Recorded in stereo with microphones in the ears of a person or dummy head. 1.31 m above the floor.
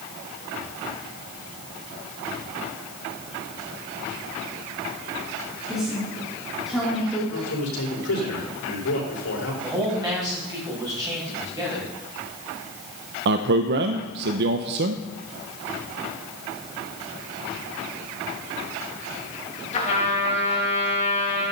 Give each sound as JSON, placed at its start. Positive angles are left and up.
{"t": 5.7, "sound": "a woman speaking", "side_deg": -5, "distance_m": 3.0}
{"t": 7.3, "sound": "a man speaking", "side_deg": 90, "distance_m": 4.5}
{"t": 9.6, "sound": "a man speaking", "side_deg": -25, "distance_m": 6.5}
{"t": 13.2, "sound": "a man speaking", "side_deg": -65, "distance_m": 0.7}
{"t": 19.7, "sound": "a trumpet", "side_deg": 35, "distance_m": 3.0}